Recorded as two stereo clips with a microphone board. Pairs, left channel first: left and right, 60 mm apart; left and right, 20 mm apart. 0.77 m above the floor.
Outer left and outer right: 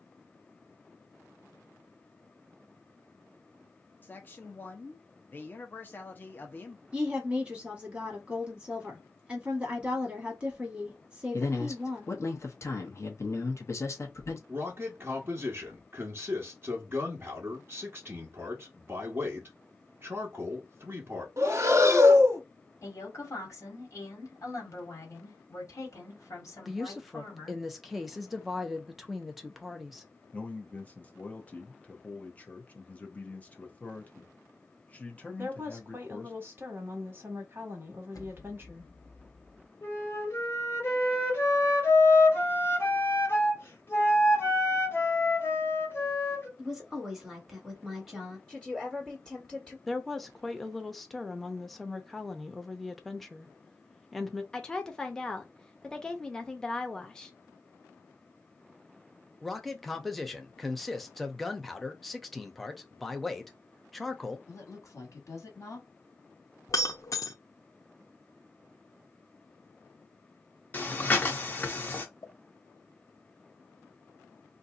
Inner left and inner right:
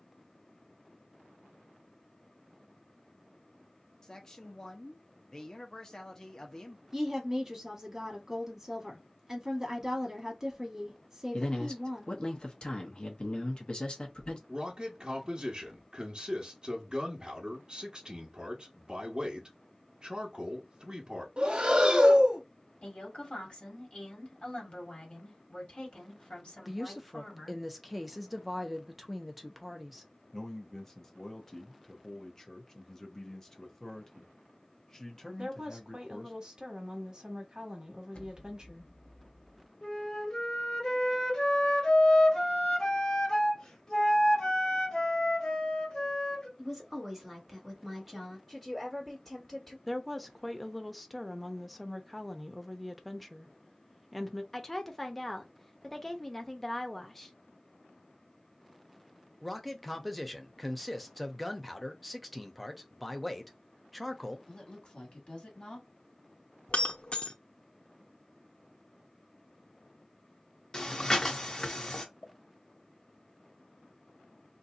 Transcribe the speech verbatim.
Section one. The universality of the... Ye have made yourselves a god of gold and silver, and from the idolater how differ ye, save that he then asked one. What length of time he had been known to possess that propensity. Rocket composition consists of gunpowder, sixteen parts by weight, charcoal, three parts. A yoke of oxen and a lumber wagon were taken from some the use of farmer in this case is divided between the two parties. Knowing Vincent's loyalty to Holy Church and his obedience to authority, she determined there to was have quite recourse. a little stir among the summer colony over the adventure. It was always like that with my John. Should you ever be tempted to... There was quite a little stir among the summer colony over the adventure. And Ma I tried to find out, but they gave me nothing but eyewash. Rocket composition consists of gunpowder, sixteen parts by weight, charcoal... Well, it looks like it, does it not?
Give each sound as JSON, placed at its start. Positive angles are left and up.
{"t": 4.0, "sound": "a man speaking", "side_deg": 30, "distance_m": 0.7}
{"t": 6.9, "sound": "a woman speaking", "side_deg": -20, "distance_m": 1.6}
{"t": 11.3, "sound": "a man speaking", "side_deg": 50, "distance_m": 0.9}
{"t": 14.5, "sound": "a man speaking", "side_deg": -35, "distance_m": 1.0}
{"t": 21.4, "sound": "breathing", "side_deg": -55, "distance_m": 0.8}
{"t": 22.8, "sound": "a woman speaking", "side_deg": 60, "distance_m": 1.5}
{"t": 26.6, "sound": "a woman speaking", "side_deg": -5, "distance_m": 0.6}
{"t": 30.3, "sound": "a man speaking", "side_deg": 25, "distance_m": 0.9}
{"t": 35.4, "sound": "a woman speaking", "side_deg": -40, "distance_m": 1.3}
{"t": 38.1, "sound": "an explosion", "side_deg": 75, "distance_m": 0.9}
{"t": 39.8, "sound": "a flute", "side_deg": 40, "distance_m": 1.2}
{"t": 46.6, "sound": "a woman speaking", "side_deg": -5, "distance_m": 1.8}
{"t": 48.5, "sound": "a woman speaking", "side_deg": 0, "distance_m": 1.3}
{"t": 49.9, "sound": "a woman speaking", "side_deg": 0, "distance_m": 0.6}
{"t": 54.5, "sound": "a woman speaking", "side_deg": 10, "distance_m": 0.7}
{"t": 59.4, "sound": "a man speaking", "side_deg": 0, "distance_m": 0.6}
{"t": 64.5, "sound": "a woman speaking", "side_deg": 55, "distance_m": 1.4}
{"t": 66.7, "sound": "breaking glass", "side_deg": 65, "distance_m": 0.5}
{"t": 70.7, "sound": "breathing", "side_deg": 30, "distance_m": 0.9}
{"t": 72.2, "sound": "a pop", "side_deg": 70, "distance_m": 0.7}